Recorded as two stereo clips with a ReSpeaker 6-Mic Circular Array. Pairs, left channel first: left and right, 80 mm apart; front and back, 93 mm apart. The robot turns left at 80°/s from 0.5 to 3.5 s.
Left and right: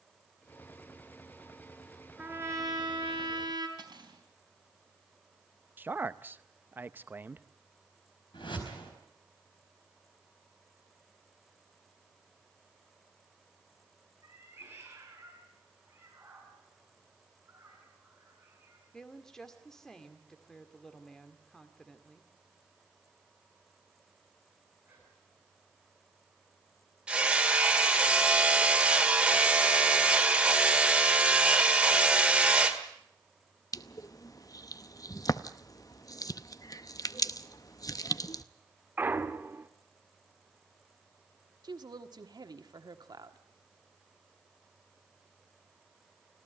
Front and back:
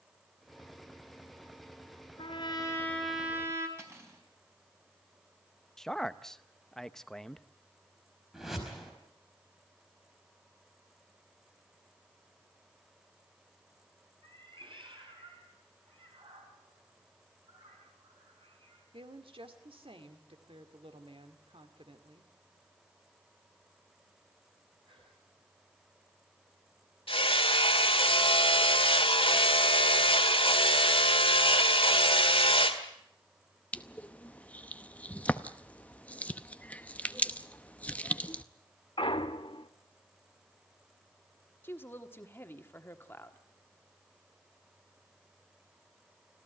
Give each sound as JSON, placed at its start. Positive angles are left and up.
{"t": 2.2, "sound": "a trumpet", "azimuth_deg": -15, "distance_m": 2.5}
{"t": 3.8, "sound": "cutlery clinking", "azimuth_deg": -115, "distance_m": 4.5}
{"t": 5.8, "sound": "a man speaking", "azimuth_deg": -75, "distance_m": 0.6}
{"t": 8.3, "sound": "a whoosh", "azimuth_deg": 95, "distance_m": 4.5}
{"t": 14.2, "sound": "a cat meowing", "azimuth_deg": -150, "distance_m": 5.0}
{"t": 18.9, "sound": "a woman speaking", "azimuth_deg": 175, "distance_m": 2.0}
{"t": 24.9, "sound": "whispering", "azimuth_deg": -150, "distance_m": 8.5}
{"t": 27.1, "sound": "hammering", "azimuth_deg": -10, "distance_m": 1.7}
{"t": 33.7, "sound": "crushing", "azimuth_deg": 70, "distance_m": 0.8}
{"t": 39.0, "sound": "a clunk", "azimuth_deg": -20, "distance_m": 1.0}
{"t": 41.6, "sound": "a woman speaking", "azimuth_deg": -65, "distance_m": 1.6}